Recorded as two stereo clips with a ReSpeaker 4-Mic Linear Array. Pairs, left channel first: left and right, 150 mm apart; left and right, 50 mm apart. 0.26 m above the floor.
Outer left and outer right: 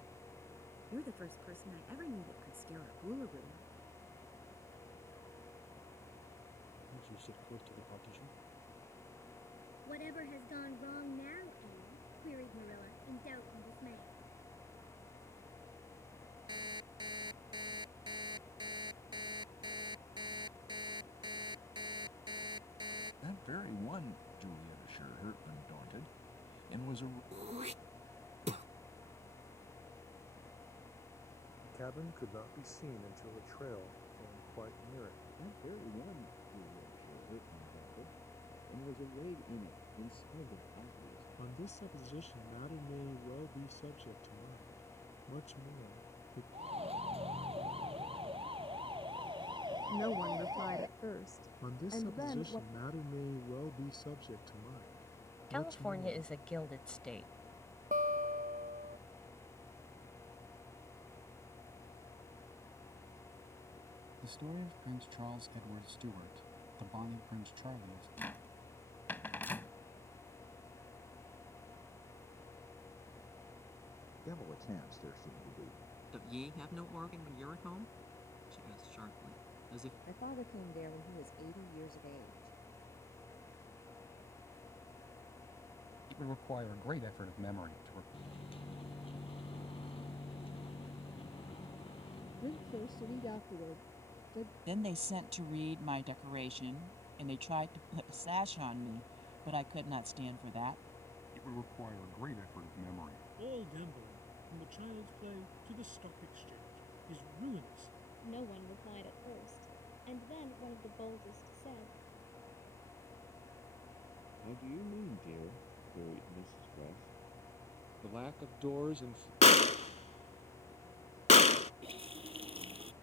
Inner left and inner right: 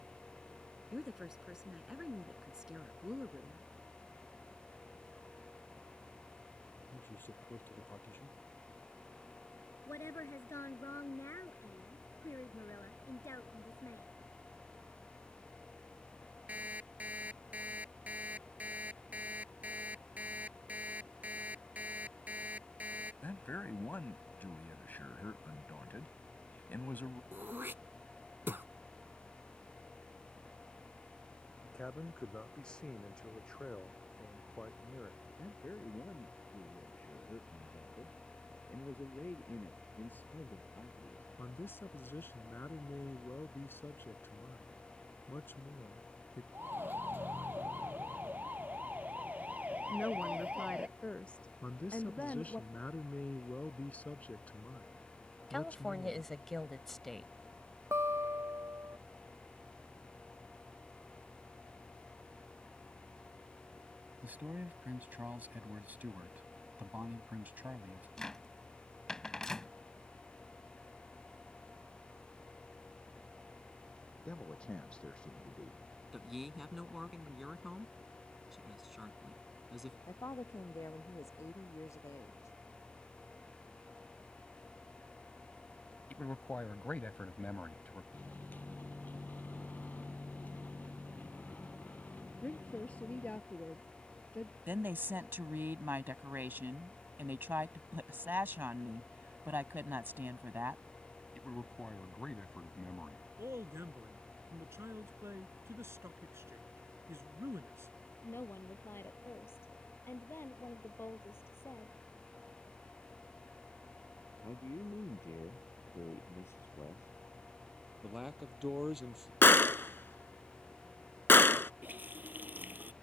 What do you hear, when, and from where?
0.9 s a woman speaking: 15° right (ahead or behind)
6.9 s a man speaking: 45° left (ahead or behind)
9.9 s a woman speaking: 70° left (ahead or behind)
16.5 s an alarm clock: 30° right (ahead or behind)
23.2 s a man speaking: 40° left (ahead or behind)
27.3 s throat clearing: 50° right (ahead or behind)
31.6 s a man speaking: 20° left (ahead or behind)
35.4 s a man speaking: 35° left (ahead or behind)
41.4 s a man speaking: 50° left (ahead or behind)
46.5 s a siren: 45° right (ahead or behind); by 50.9 s 25° right (ahead or behind)
49.9 s a woman speaking: 20° left (ahead or behind)
51.6 s a man speaking: 30° left (ahead or behind)
55.5 s a woman speaking: 5° left (ahead or behind)
57.9 s a guitar: 60° right (ahead or behind)
64.2 s a man speaking: 35° right (ahead or behind)
68.2 s a cupboard door: 15° left (ahead or behind)
74.2 s a man speaking: 20° left (ahead or behind)
76.1 s a man speaking: 5° right (ahead or behind)
80.1 s a woman speaking: 85° left
86.1 s a man speaking: 30° left (ahead or behind)
88.1 s a microwave: 35° left (ahead or behind)
92.4 s a woman speaking: 25° left (ahead or behind)
94.7 s a woman speaking: 45° right (ahead or behind)
101.3 s a man speaking: 15° left (ahead or behind)
103.4 s a man speaking: 60° right (ahead or behind)
108.2 s a woman speaking: 50° left (ahead or behind)
114.4 s a man speaking: 60° left (ahead or behind)
118.0 s a man speaking: 5° right (ahead or behind)
119.4 s a gunshot: 50° left (ahead or behind)
121.8 s a running tap: 40° right (ahead or behind)